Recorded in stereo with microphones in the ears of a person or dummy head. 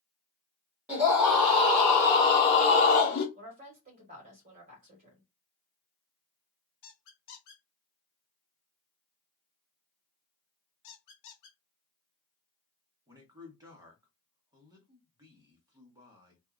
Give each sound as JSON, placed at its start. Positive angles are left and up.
{"t": 0.9, "sound": "a scream", "side_deg": -10, "distance_m": 1.2}
{"t": 3.4, "sound": "a woman speaking", "side_deg": -40, "distance_m": 1.5}
{"t": 6.8, "sound": "a squeak", "side_deg": 65, "distance_m": 0.9}
{"t": 13.1, "sound": "a man speaking", "side_deg": -20, "distance_m": 1.2}